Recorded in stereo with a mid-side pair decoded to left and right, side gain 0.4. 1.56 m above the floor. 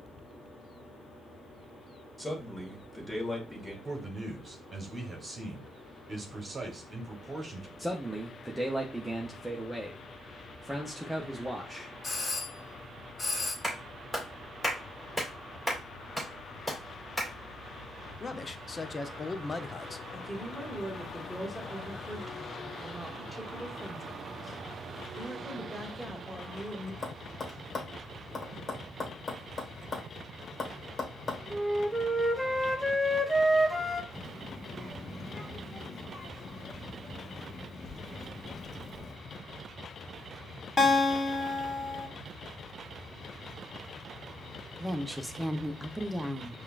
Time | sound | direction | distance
2.2 | a man speaking | 5° left | 1.4 m
3.9 | a man speaking | 45° right | 1.1 m
7.8 | a man speaking | 10° right | 0.7 m
12.0 | a doorbell | 30° left | 1.7 m
13.6 | a clap | straight ahead | 2.0 m
18.2 | a man speaking | 30° left | 0.6 m
20.1 | a woman speaking | 5° right | 1.6 m
27.0 | tapping | 40° left | 1.3 m
31.5 | a flute | 10° right | 0.6 m
34.1 | a child speaking | 30° left | 1.1 m
40.8 | a guitar | 35° left | 2 m
44.8 | a woman speaking | 5° right | 0.7 m